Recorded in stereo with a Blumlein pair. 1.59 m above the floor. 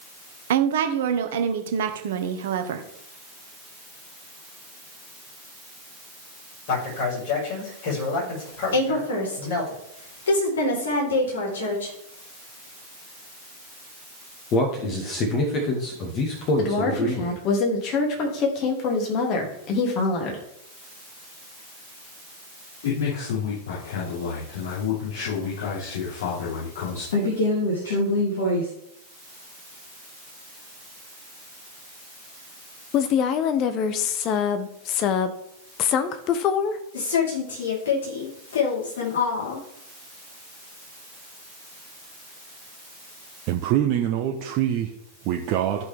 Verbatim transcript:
I am glad you are no enemy to matrimony, however. Doctor Carr's objections, his reluctance to part with April first. Melted. This has been a sad day to our church. What is the significance of these points? The dwarf he had was in the church when Kit came for his mother, and he followed. It makes them weep by candlelight, and I wouldn't show weak eyes to your father when he comes. I began with trembling voice. Was the island ever sub, sub, sunk before? The certainty of pity fills them all. In pruning an old tree, we God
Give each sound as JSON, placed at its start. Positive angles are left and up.
{"t": 0.5, "sound": "a woman speaking", "azimuth_deg": -60, "distance_m": 1.4}
{"t": 6.7, "sound": "a man speaking", "azimuth_deg": 50, "distance_m": 6.0}
{"t": 8.7, "sound": "a woman speaking", "azimuth_deg": 65, "distance_m": 4.5}
{"t": 14.5, "sound": "a man speaking", "azimuth_deg": 35, "distance_m": 2.5}
{"t": 16.6, "sound": "a woman speaking", "azimuth_deg": 40, "distance_m": 3.0}
{"t": 22.8, "sound": "a man speaking", "azimuth_deg": 60, "distance_m": 5.0}
{"t": 27.1, "sound": "a woman speaking", "azimuth_deg": 60, "distance_m": 3.0}
{"t": 32.9, "sound": "a woman speaking", "azimuth_deg": 35, "distance_m": 1.0}
{"t": 36.9, "sound": "a woman speaking", "azimuth_deg": 60, "distance_m": 4.0}
{"t": 43.5, "sound": "a man speaking", "azimuth_deg": -40, "distance_m": 1.0}